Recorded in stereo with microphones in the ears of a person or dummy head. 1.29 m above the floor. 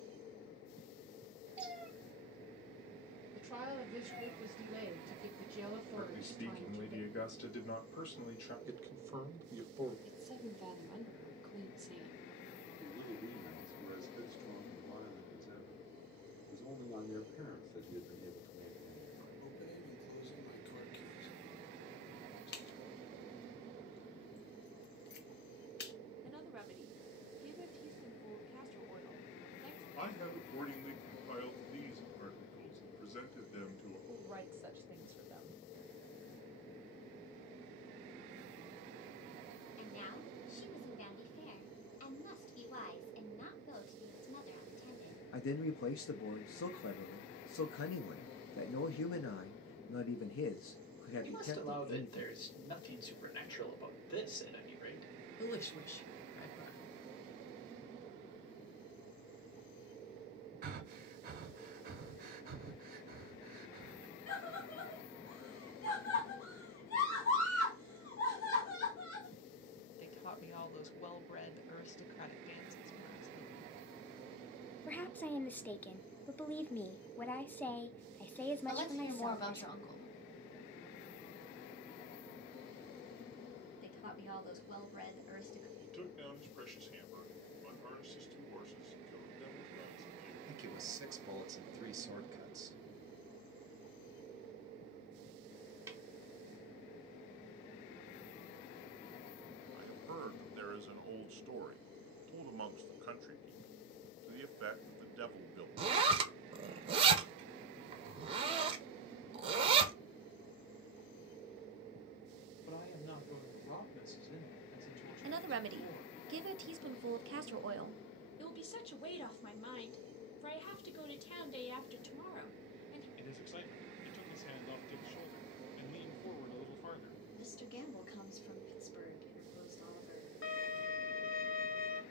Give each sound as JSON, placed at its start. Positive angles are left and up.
{"t": 1.6, "sound": "a cat meowing", "side_deg": -10, "distance_m": 0.9}
{"t": 3.4, "sound": "a woman speaking", "side_deg": -15, "distance_m": 1.0}
{"t": 6.0, "sound": "a man speaking", "side_deg": 65, "distance_m": 1.1}
{"t": 8.7, "sound": "a man speaking", "side_deg": -20, "distance_m": 1.1}
{"t": 10.1, "sound": "a woman speaking", "side_deg": -5, "distance_m": 1.1}
{"t": 12.8, "sound": "a man speaking", "side_deg": 20, "distance_m": 2.0}
{"t": 19.4, "sound": "keys jangling", "side_deg": 65, "distance_m": 0.7}
{"t": 26.2, "sound": "a woman speaking", "side_deg": 0, "distance_m": 0.5}
{"t": 29.9, "sound": "a man speaking", "side_deg": 40, "distance_m": 1.3}
{"t": 34.1, "sound": "a woman speaking", "side_deg": -10, "distance_m": 0.7}
{"t": 39.8, "sound": "a woman speaking", "side_deg": 40, "distance_m": 1.9}
{"t": 45.3, "sound": "a man speaking", "side_deg": 80, "distance_m": 0.5}
{"t": 51.2, "sound": "a man speaking", "side_deg": 25, "distance_m": 2.5}
{"t": 55.4, "sound": "a woman speaking", "side_deg": 10, "distance_m": 1.2}
{"t": 60.6, "sound": "breathing", "side_deg": -45, "distance_m": 0.5}
{"t": 64.3, "sound": "a scream", "side_deg": 80, "distance_m": 1.0}
{"t": 70.0, "sound": "a woman speaking", "side_deg": 40, "distance_m": 0.6}
{"t": 74.9, "sound": "a woman speaking", "side_deg": 5, "distance_m": 0.5}
{"t": 78.7, "sound": "a woman speaking", "side_deg": 25, "distance_m": 2.5}
{"t": 83.8, "sound": "a woman speaking", "side_deg": 45, "distance_m": 1.5}
{"t": 85.8, "sound": "a man speaking", "side_deg": 0, "distance_m": 2.0}
{"t": 90.5, "sound": "a man speaking", "side_deg": -25, "distance_m": 1.1}
{"t": 95.9, "sound": "a snare drum", "side_deg": -20, "distance_m": 0.6}
{"t": 99.7, "sound": "a man speaking", "side_deg": -85, "distance_m": 0.5}
{"t": 105.8, "sound": "a zipper", "side_deg": -35, "distance_m": 0.6}
{"t": 112.7, "sound": "a woman speaking", "side_deg": 35, "distance_m": 1.7}
{"t": 115.2, "sound": "a woman speaking", "side_deg": -70, "distance_m": 0.5}
{"t": 118.4, "sound": "a woman speaking", "side_deg": 30, "distance_m": 1.0}
{"t": 123.2, "sound": "a man speaking", "side_deg": 40, "distance_m": 0.5}
{"t": 127.3, "sound": "a woman speaking", "side_deg": 50, "distance_m": 1.7}
{"t": 130.4, "sound": "a violin", "side_deg": 60, "distance_m": 0.9}